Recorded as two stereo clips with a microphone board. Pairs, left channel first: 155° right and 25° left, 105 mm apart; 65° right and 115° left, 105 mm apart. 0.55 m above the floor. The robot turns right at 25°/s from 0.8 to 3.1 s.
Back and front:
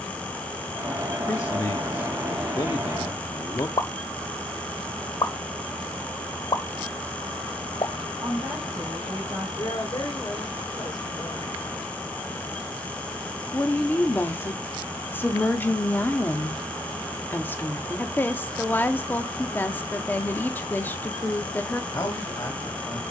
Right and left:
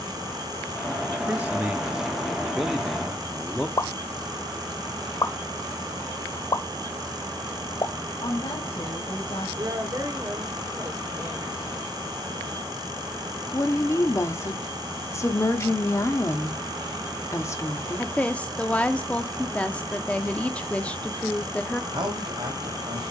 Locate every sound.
1.3 s a man speaking: 165° left, 0.7 m; by 3.7 s 150° right, 0.7 m
3.8 s a pop: 115° right, 1.1 m
8.2 s a woman speaking: 30° right, 3.5 m
9.6 s a woman speaking: 160° left, 2 m
13.5 s a woman speaking: 105° right, 1.2 m
18.0 s a woman speaking: 125° right, 0.9 m
21.9 s a man speaking: 145° left, 3 m